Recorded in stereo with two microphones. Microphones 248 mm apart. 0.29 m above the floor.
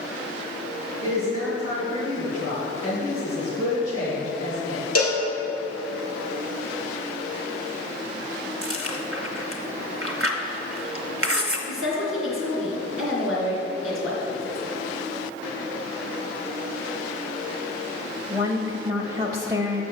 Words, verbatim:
It is now time for you to try, and this is as good a change as any. It says we keep mixing the wheat, and then the weather is what? One not help staring.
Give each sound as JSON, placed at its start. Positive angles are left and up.
{"t": 1.0, "sound": "a woman speaking", "side_deg": 65, "distance_m": 3.0}
{"t": 5.0, "sound": "a cowbell", "side_deg": 85, "distance_m": 2.0}
{"t": 8.6, "sound": "chewing", "side_deg": -60, "distance_m": 1.4}
{"t": 11.7, "sound": "a woman speaking", "side_deg": 60, "distance_m": 3.5}
{"t": 18.3, "sound": "a woman speaking", "side_deg": -15, "distance_m": 1.0}